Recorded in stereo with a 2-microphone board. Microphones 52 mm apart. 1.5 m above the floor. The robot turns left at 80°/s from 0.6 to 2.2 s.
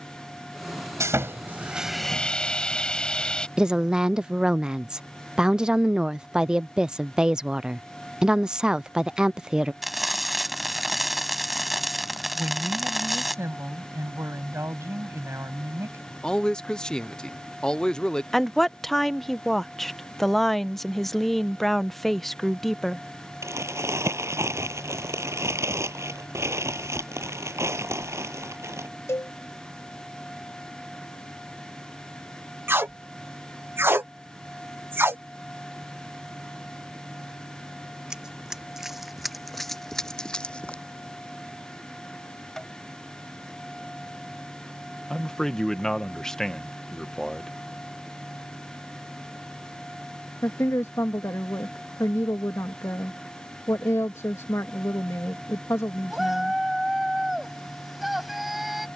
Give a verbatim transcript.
It is a land of romance, bounded on the north by the abyss of Bayswater, and on the south by the amphitheater. When we had reassembled and were indulging in our mimic, always Christianity, always religion. And what time he watched, the lines in his lean brown face grew deeper. I'm afraid you would not understand, he replied. Her fingers fumbled at her work. Her needle would not go. What ailed so smart a little maid? It puzzled me to know.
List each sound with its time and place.
1.0 s sawing: 105° right; by 3.5 s 160° left
3.6 s a woman speaking: 15° right (ahead or behind)
9.8 s frying: centre (ahead or behind)
12.3 s a woman speaking: 60° right (ahead or behind)
16.2 s a man speaking: 15° left (ahead or behind)
18.3 s a woman speaking: 5° left (ahead or behind)
23.4 s crumpling: 70° right (ahead or behind)
29.1 s a cowbell: 75° left (ahead or behind)
32.7 s tape being pulled: 50° right (ahead or behind)
38.1 s running footsteps: 15° right (ahead or behind); by 40.8 s 25° left (ahead or behind)
42.6 s tapping: 10° left (ahead or behind)
45.1 s a man speaking: 10° left (ahead or behind)
50.4 s a woman speaking: 75° left (ahead or behind)
56.1 s a shout: 5° right (ahead or behind)